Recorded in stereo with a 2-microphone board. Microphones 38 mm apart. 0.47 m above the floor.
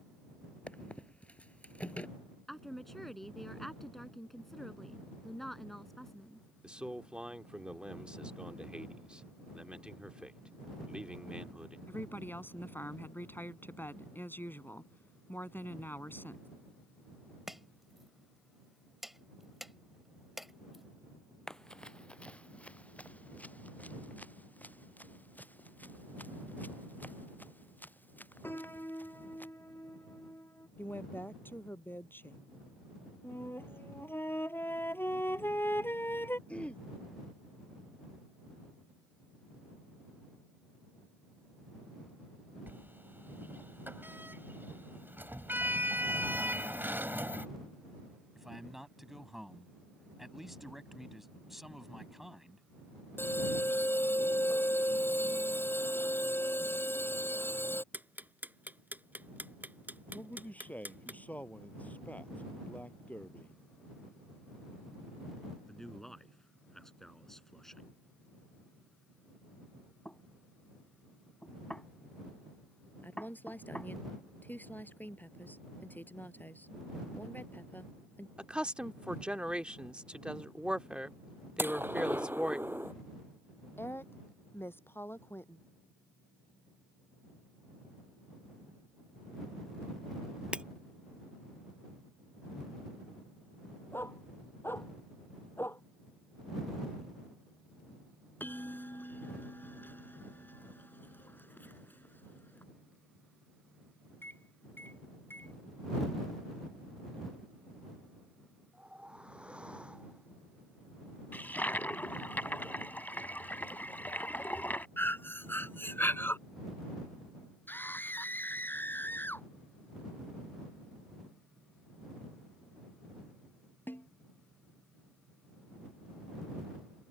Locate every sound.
0.7 s a squeak: 35° left (ahead or behind)
2.5 s a woman speaking: 5° left (ahead or behind)
6.6 s a man speaking: 25° right (ahead or behind)
11.9 s a woman speaking: 65° left (ahead or behind)
17.5 s chopping: 5° right (ahead or behind)
21.5 s running footsteps: 15° left (ahead or behind); by 29.4 s 55° left (ahead or behind)
28.4 s a piano: 85° left
30.8 s a woman speaking: 65° left (ahead or behind)
33.2 s a flute: 75° left (ahead or behind)
36.5 s throat clearing: 30° left (ahead or behind)
42.7 s a sliding door: 65° right (ahead or behind)
48.4 s a man speaking: 10° right (ahead or behind)
53.2 s an alarm: 80° left
57.9 s ticking: 55° right (ahead or behind)
60.1 s a man speaking: 45° left (ahead or behind)
65.7 s a man speaking: 10° left (ahead or behind)
70.0 s knocking: 25° left (ahead or behind)
73.0 s a woman speaking: 55° left (ahead or behind)
78.4 s a woman speaking: 25° right (ahead or behind)
81.6 s a gunshot: 75° right (ahead or behind)
83.8 s a woman speaking: 85° left
90.5 s breaking glass: 30° right (ahead or behind)
93.9 s a dog barking: 80° left
98.4 s a bell: 60° left (ahead or behind)
104.2 s a microwave: 70° left (ahead or behind)
108.7 s a whoosh: 30° right (ahead or behind)
111.3 s a toilet flushing: 55° left (ahead or behind)
115.0 s breathing: 75° left (ahead or behind)
117.7 s a scream: 60° left (ahead or behind)
123.9 s a snare drum: 60° left (ahead or behind)